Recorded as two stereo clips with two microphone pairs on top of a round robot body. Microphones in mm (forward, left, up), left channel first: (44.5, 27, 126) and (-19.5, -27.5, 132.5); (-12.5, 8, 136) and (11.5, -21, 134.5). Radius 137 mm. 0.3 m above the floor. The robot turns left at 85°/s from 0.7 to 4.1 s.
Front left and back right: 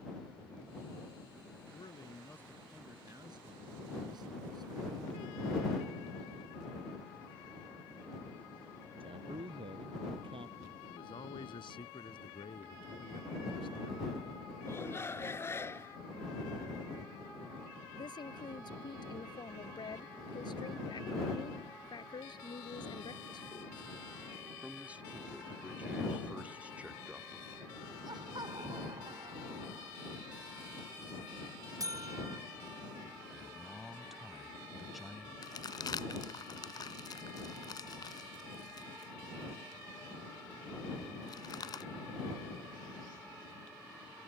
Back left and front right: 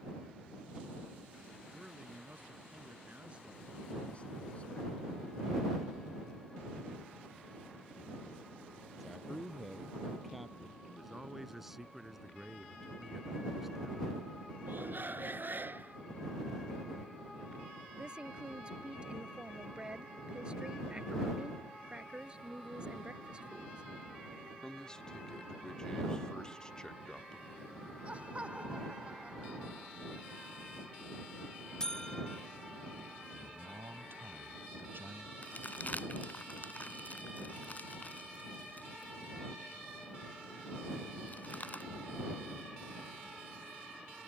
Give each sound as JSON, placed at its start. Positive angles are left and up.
{"t": 1.7, "sound": "a man speaking", "azimuth_deg": 25}
{"t": 9.0, "sound": "a man speaking", "azimuth_deg": -140}
{"t": 10.8, "sound": "a man speaking", "azimuth_deg": 30}
{"t": 14.7, "sound": "a shout", "azimuth_deg": -20}
{"t": 17.9, "sound": "a woman speaking", "azimuth_deg": 15}
{"t": 24.6, "sound": "a man speaking", "azimuth_deg": 165}
{"t": 28.1, "sound": "laughter", "azimuth_deg": -105}
{"t": 31.8, "sound": "a buzzer", "azimuth_deg": -165}
{"t": 33.3, "sound": "a man speaking", "azimuth_deg": -50}
{"t": 35.4, "sound": "crumpling", "azimuth_deg": 85}